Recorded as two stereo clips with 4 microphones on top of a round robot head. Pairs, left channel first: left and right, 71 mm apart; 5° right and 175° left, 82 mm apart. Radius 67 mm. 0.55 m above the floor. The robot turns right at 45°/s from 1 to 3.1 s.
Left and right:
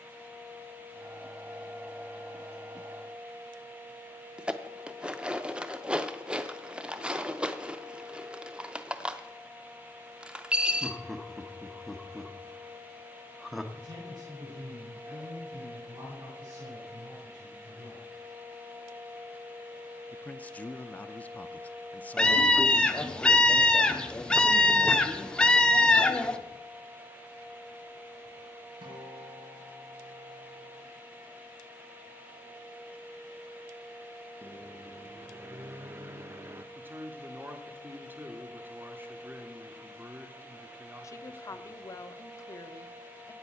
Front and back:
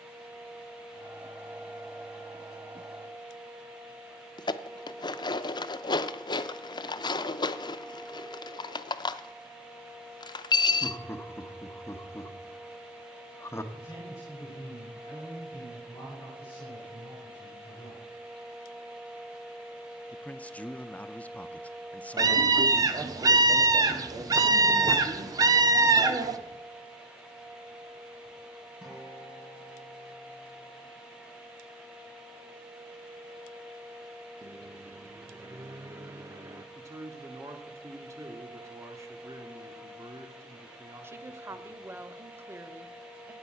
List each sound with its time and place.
4.4 s dishes clattering: 15° right, 0.6 m
10.8 s laughter: straight ahead, 1.0 m
13.7 s a man speaking: 65° right, 8.5 m
20.1 s a man speaking: 45° left, 0.7 m
22.2 s a scream: 165° left, 1.5 m
28.8 s a guitar: 95° right, 3.5 m
34.4 s a microwave: 135° right, 0.6 m
36.8 s a man speaking: 140° right, 1.7 m
41.0 s a woman speaking: 120° left, 1.0 m